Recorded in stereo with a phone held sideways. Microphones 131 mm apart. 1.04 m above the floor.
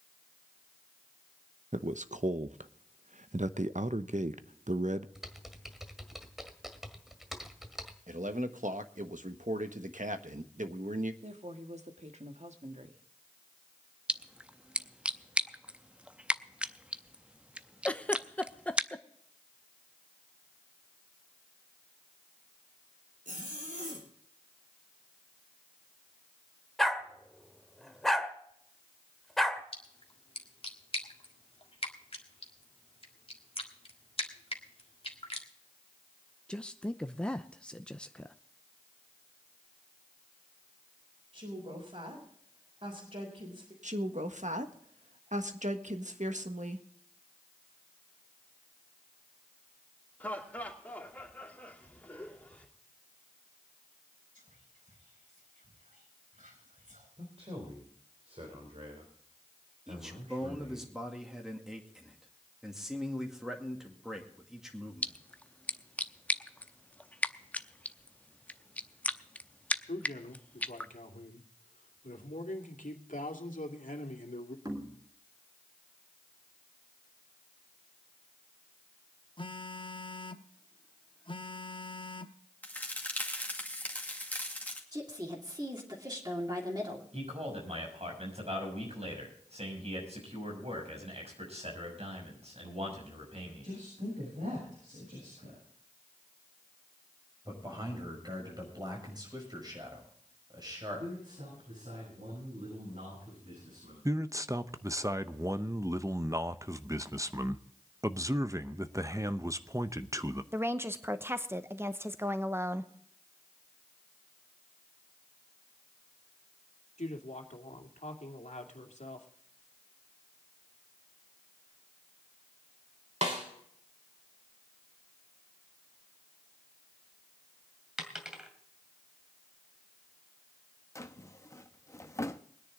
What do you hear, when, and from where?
1.7 s a man speaking: 65° right (ahead or behind), 0.7 m
5.2 s typing on a keyboard: centre (ahead or behind), 1.7 m
8.1 s a man speaking: 70° right (ahead or behind), 1.1 m
11.2 s a woman speaking: 55° right (ahead or behind), 1.6 m
14.1 s a splash: 10° right (ahead or behind), 0.5 m
17.9 s a giggle: 10° left (ahead or behind), 0.8 m
23.2 s a zipper: 80° right, 4 m
26.8 s a dog barking: centre (ahead or behind), 1.5 m
29.7 s a splash: 45° left (ahead or behind), 1.7 m
36.5 s a man speaking: 5° left (ahead or behind), 0.6 m
41.3 s a woman speaking: 60° right (ahead or behind), 4 m
43.8 s a woman speaking: 65° right (ahead or behind), 1.5 m
50.2 s laughter: 10° left (ahead or behind), 2.5 m
54.4 s whispering: 80° right, 7.5 m
57.2 s a man speaking: 50° right (ahead or behind), 3.5 m
59.9 s a man speaking: 5° right (ahead or behind), 2 m
65.0 s a splash: 10° left (ahead or behind), 0.6 m
69.9 s a man speaking: 80° left, 2 m
74.7 s knocking: 35° right (ahead or behind), 3 m
79.4 s a phone buzzing: 40° left (ahead or behind), 0.8 m
82.6 s a crack: 10° left (ahead or behind), 2 m
84.9 s a woman speaking: 30° right (ahead or behind), 2.5 m
87.1 s a man speaking: 50° right (ahead or behind), 6 m
93.6 s a man speaking: 80° right, 7.5 m
97.5 s a man speaking: 30° right (ahead or behind), 6 m
101.0 s a man speaking: 75° right (ahead or behind), 9.5 m
104.0 s a man speaking: 25° right (ahead or behind), 0.7 m
110.5 s a woman speaking: 20° right (ahead or behind), 0.9 m
117.0 s a woman speaking: 65° left (ahead or behind), 2.5 m
123.2 s a snare drum: 60° right (ahead or behind), 4 m
128.0 s a dropped coin: 5° right (ahead or behind), 2 m
130.9 s a drawer: 20° left (ahead or behind), 0.7 m